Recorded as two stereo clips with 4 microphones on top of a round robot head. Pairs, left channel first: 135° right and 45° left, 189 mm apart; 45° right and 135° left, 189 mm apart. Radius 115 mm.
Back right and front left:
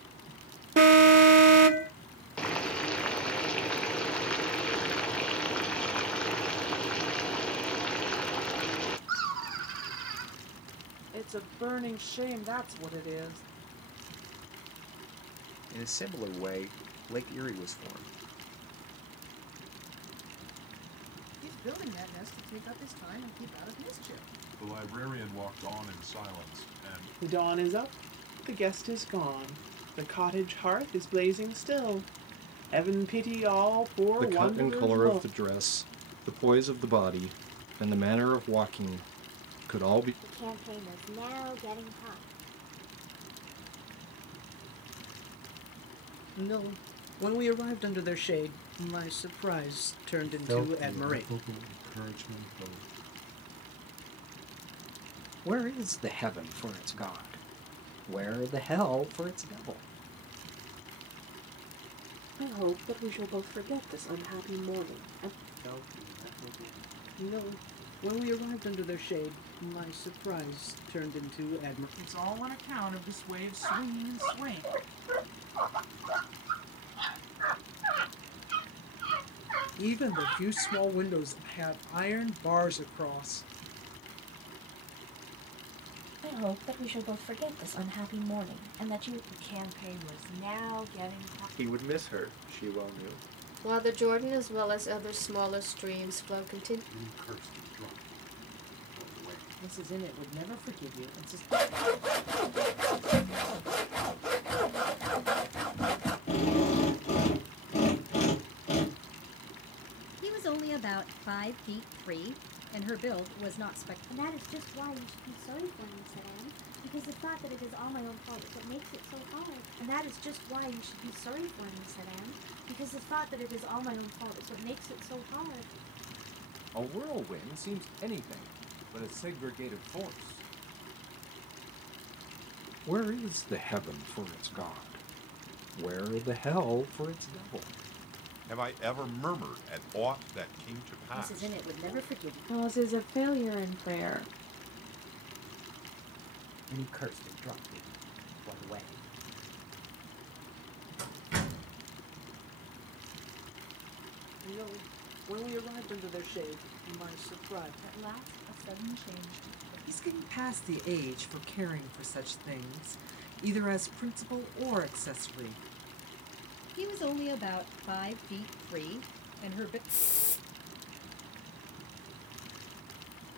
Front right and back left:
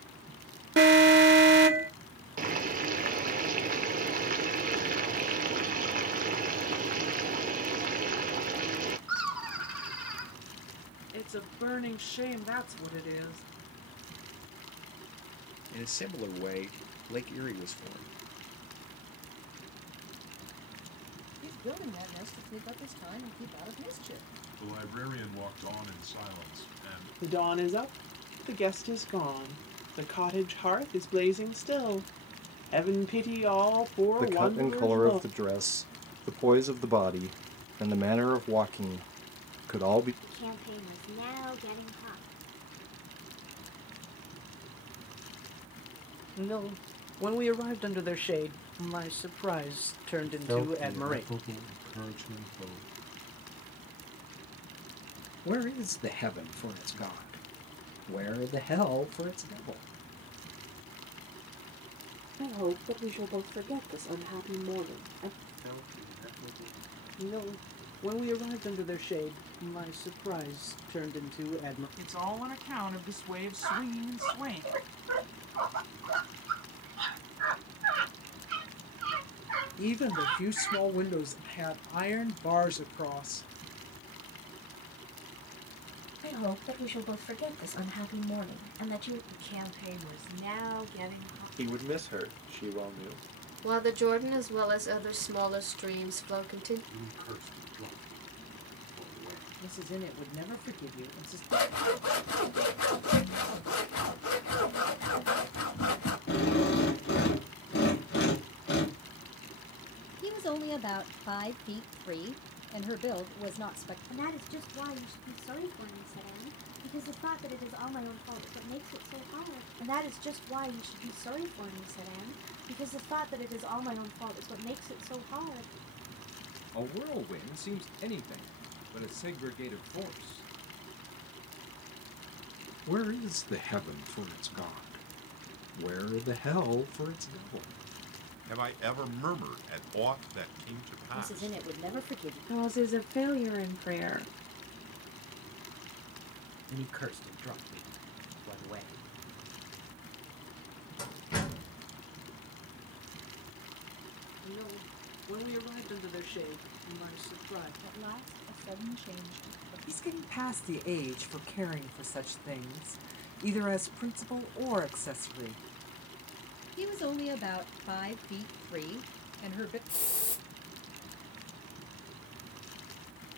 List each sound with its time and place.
0.8 s an alarm: 100° left, 1.4 m
2.4 s boiling: 145° left, 0.8 m
9.1 s laughter: 50° left, 1.8 m
11.1 s a woman speaking: 25° right, 1.2 m
15.7 s a man speaking: 65° right, 0.8 m
21.4 s a man speaking: 70° left, 1.4 m
24.6 s a man speaking: 30° right, 1.6 m
27.2 s a woman speaking: 5° left, 1.2 m
34.2 s a man speaking: 55° left, 0.9 m
40.2 s a woman speaking: 25° right, 1.3 m
46.4 s a man speaking: 130° right, 0.9 m
50.2 s a man speaking: 40° left, 1.7 m
55.5 s a man speaking: 40° right, 1.1 m
62.4 s a woman speaking: 70° left, 1.8 m
65.4 s a man speaking: 110° left, 1.8 m
67.2 s a man speaking: 115° right, 0.9 m
72.0 s a woman speaking: 50° left, 2.0 m
73.6 s a squeak: 115° left, 1.4 m
79.8 s a woman speaking: 95° right, 0.9 m
86.2 s a woman speaking: 15° right, 1.5 m
89.3 s a woman speaking: 110° left, 2 m
91.6 s a man speaking: 75° left, 1.5 m
93.6 s a woman speaking: 100° left, 1.6 m
96.9 s a man speaking: 70° left, 2.5 m
99.6 s a woman speaking: 10° right, 1.2 m
101.5 s scissors: 45° right, 1.2 m
106.3 s a drill: 80° right, 0.8 m
110.2 s a woman speaking: 110° right, 0.5 m
114.1 s a woman speaking: 85° right, 0.8 m
119.8 s a woman speaking: 70° left, 1.2 m
126.7 s a man speaking: 30° right, 0.9 m
132.9 s a man speaking: 50° right, 0.9 m
138.5 s a man speaking: 135° left, 0.9 m
141.1 s a woman speaking: 80° left, 1.7 m
142.5 s a woman speaking: 75° right, 0.9 m
146.7 s a man speaking: 120° left, 1.2 m
151.0 s a door slam: 25° left, 1.3 m
154.4 s a man speaking: 25° right, 1.3 m
157.8 s a woman speaking: 80° left, 1.4 m
159.9 s a woman speaking: 30° left, 1.1 m
166.8 s a woman speaking: 90° right, 0.6 m
169.9 s a hiss: 110° right, 0.9 m